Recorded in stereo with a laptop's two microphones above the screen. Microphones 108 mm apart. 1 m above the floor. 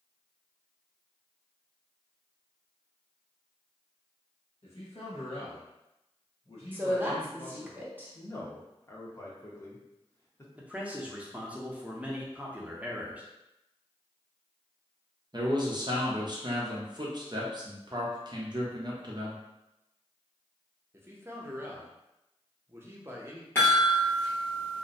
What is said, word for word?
If he found her out, would he So find that's the impossible? secret. The press is responsible for many popular errors. There was a sound of scrambling footsteps, and Park came dripping up to them. If he found her out, would he by any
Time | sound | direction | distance
4.6 | a man speaking | 55° left (ahead or behind) | 1.5 m
6.7 | a woman speaking | 20° right (ahead or behind) | 0.8 m
8.2 | a man speaking | 25° left (ahead or behind) | 0.7 m
10.6 | a man speaking | 10° right (ahead or behind) | 0.7 m
15.3 | a man speaking | 40° right (ahead or behind) | 0.6 m
20.9 | a man speaking | 20° right (ahead or behind) | 0.7 m
23.6 | a chime | 20° left (ahead or behind) | 1.1 m